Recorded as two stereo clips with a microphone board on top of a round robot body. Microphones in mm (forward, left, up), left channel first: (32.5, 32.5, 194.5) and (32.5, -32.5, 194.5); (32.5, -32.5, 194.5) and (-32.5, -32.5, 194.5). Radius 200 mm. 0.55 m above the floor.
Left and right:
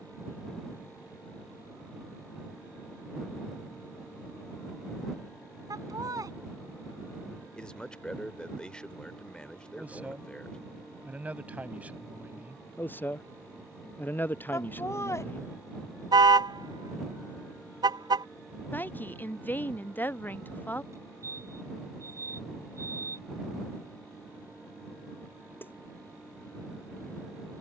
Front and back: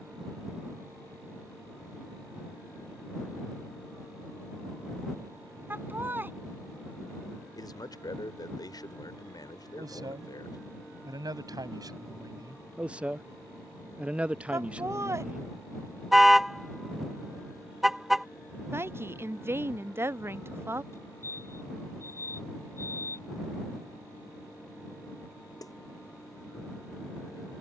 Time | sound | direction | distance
5.7 | laughter | 120° right | ?
7.5 | a man speaking | 15° left | ?
9.8 | a man speaking | 160° right | ?
12.8 | a man speaking | 120° left | ?
14.5 | laughter | 135° left | ?
16.1 | a car horn | 95° right | ?
18.7 | a woman speaking | 145° left | ?
20.9 | a fire alarm | 45° right | ?
25.6 | a snare drum | 35° left | ?